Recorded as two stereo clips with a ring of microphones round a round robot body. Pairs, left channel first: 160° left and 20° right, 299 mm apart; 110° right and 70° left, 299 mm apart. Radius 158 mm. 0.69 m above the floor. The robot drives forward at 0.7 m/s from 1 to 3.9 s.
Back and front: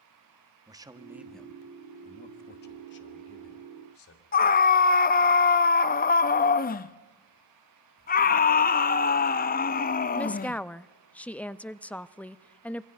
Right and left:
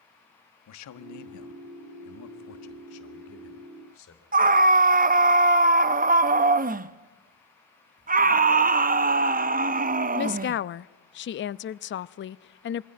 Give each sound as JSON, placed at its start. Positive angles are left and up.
{"t": 0.7, "sound": "a man speaking", "azimuth_deg": -100, "distance_m": 1.0}
{"t": 4.3, "sound": "a scream", "azimuth_deg": 115, "distance_m": 0.7}
{"t": 10.2, "sound": "a woman speaking", "azimuth_deg": -120, "distance_m": 0.5}